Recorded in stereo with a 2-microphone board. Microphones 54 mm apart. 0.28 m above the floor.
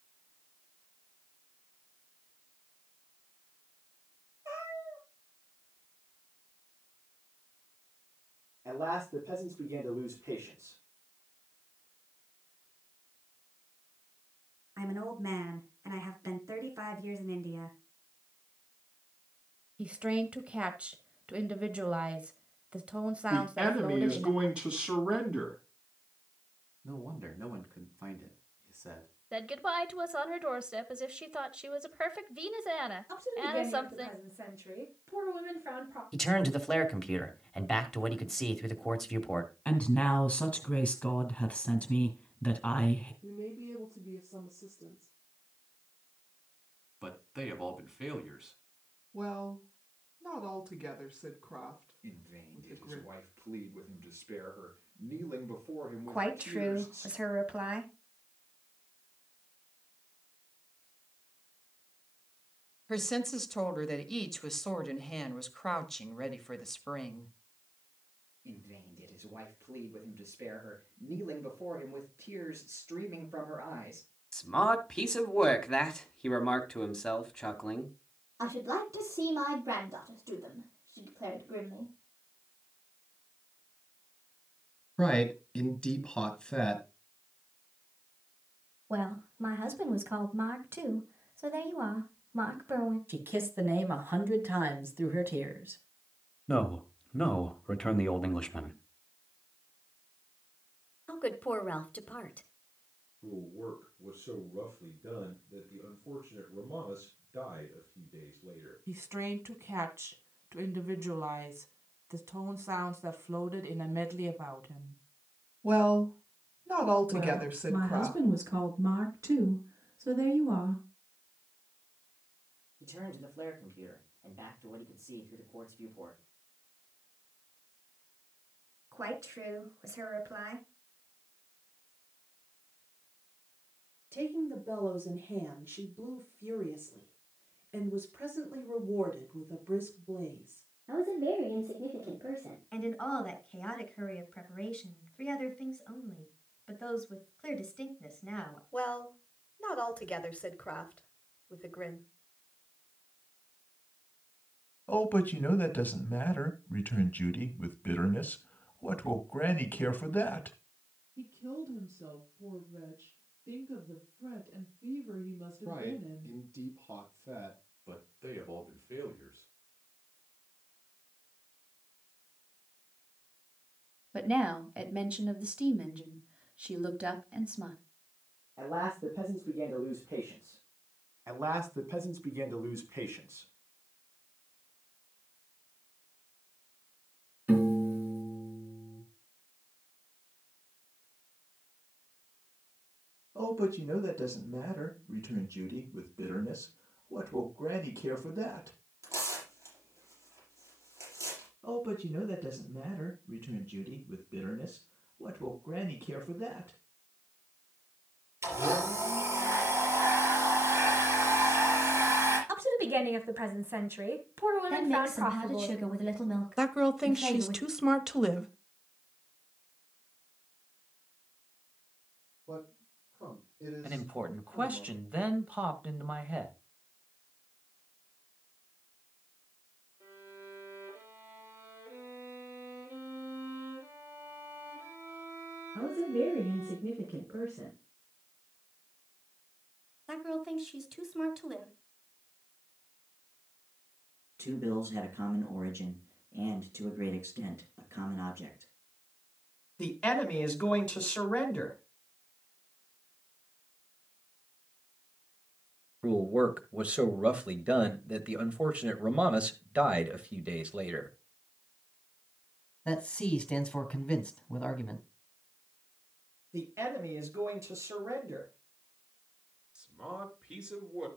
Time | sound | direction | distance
4.5 | a cat meowing | 75° right (ahead or behind) | 3.5 m
8.7 | a man speaking | 65° right (ahead or behind) | 8 m
14.8 | a woman speaking | 70° right (ahead or behind) | 3 m
19.8 | a woman speaking | 20° right (ahead or behind) | 1.0 m
23.3 | a man speaking | 20° right (ahead or behind) | 2.5 m
26.8 | a man speaking | 55° right (ahead or behind) | 3 m
29.3 | a woman speaking | 20° right (ahead or behind) | 0.9 m
33.1 | a woman speaking | 65° right (ahead or behind) | 4.5 m
36.1 | a man speaking | 5° left (ahead or behind) | 1.4 m
39.6 | a woman speaking | 25° left (ahead or behind) | 1.6 m
43.2 | a woman speaking | 75° right (ahead or behind) | 7 m
47.0 | a man speaking | 10° right (ahead or behind) | 2.5 m
49.1 | a woman speaking | 20° right (ahead or behind) | 2.0 m
52.0 | a man speaking | 60° right (ahead or behind) | 6 m
56.1 | a woman speaking | 25° right (ahead or behind) | 1.8 m
62.9 | a woman speaking | 10° left (ahead or behind) | 1.1 m
68.5 | a man speaking | 60° right (ahead or behind) | 6 m
74.3 | a man speaking | 15° left (ahead or behind) | 1.4 m
78.4 | a woman speaking | 80° right | 9 m
85.0 | a man speaking | 15° left (ahead or behind) | 2.5 m
88.9 | a woman speaking | 45° right (ahead or behind) | 2.0 m
93.1 | a man speaking | 45° right (ahead or behind) | 2 m
96.5 | a man speaking | 15° left (ahead or behind) | 1.1 m
101.1 | a woman speaking | 30° left (ahead or behind) | 1.1 m
103.2 | a man speaking | 75° right (ahead or behind) | 4 m
108.9 | a woman speaking | 55° right (ahead or behind) | 2 m
115.6 | a woman speaking | 35° right (ahead or behind) | 1.9 m
117.1 | a woman speaking | 70° right (ahead or behind) | 5 m
122.8 | a man speaking | 70° right (ahead or behind) | 7.5 m
128.9 | a woman speaking | 70° right (ahead or behind) | 3.5 m
134.1 | a woman speaking | 45° right (ahead or behind) | 4.5 m
140.9 | a woman speaking | 70° right (ahead or behind) | 4.5 m
142.7 | a woman speaking | 15° left (ahead or behind) | 3 m
148.7 | a woman speaking | 25° left (ahead or behind) | 1.3 m
154.9 | a man speaking | 35° left (ahead or behind) | 1.3 m
161.2 | a woman speaking | 70° right (ahead or behind) | 6.5 m
165.7 | a man speaking | 65° right (ahead or behind) | 5 m
167.9 | a man speaking | 75° right (ahead or behind) | 6.5 m
174.1 | a woman speaking | 20° right (ahead or behind) | 1.8 m
178.6 | a man speaking | 80° right | 6 m
181.3 | a man speaking | 60° right (ahead or behind) | 3 m
187.5 | a piano | 40° right (ahead or behind) | 3.5 m
193.3 | a man speaking | 80° right | 7 m
199.0 | tearing paper | 80° right | 6 m
201.6 | a man speaking | 50° right (ahead or behind) | 2 m
208.4 | a blender | 60° right (ahead or behind) | 7.5 m
212.5 | a woman speaking | 50° right (ahead or behind) | 1.5 m
214.7 | a woman speaking | 15° right (ahead or behind) | 2 m
216.6 | a woman speaking | 10° right (ahead or behind) | 1.0 m
222.5 | a man speaking | 80° right | 8.5 m
223.8 | a man speaking | 25° right (ahead or behind) | 1.3 m
230.0 | a violin | 55° right (ahead or behind) | 5 m
235.8 | a woman speaking | 70° right (ahead or behind) | 4 m
240.1 | a woman speaking | 5° right (ahead or behind) | 2.0 m
244.4 | a man speaking | 60° right (ahead or behind) | 5.5 m
249.8 | a man speaking | 15° left (ahead or behind) | 1.9 m
256.0 | a man speaking | 25° right (ahead or behind) | 1.1 m
262.9 | a man speaking | 20° left (ahead or behind) | 1.9 m
266.5 | a man speaking | 65° right (ahead or behind) | 4.5 m
269.8 | a man speaking | 20° right (ahead or behind) | 3.5 m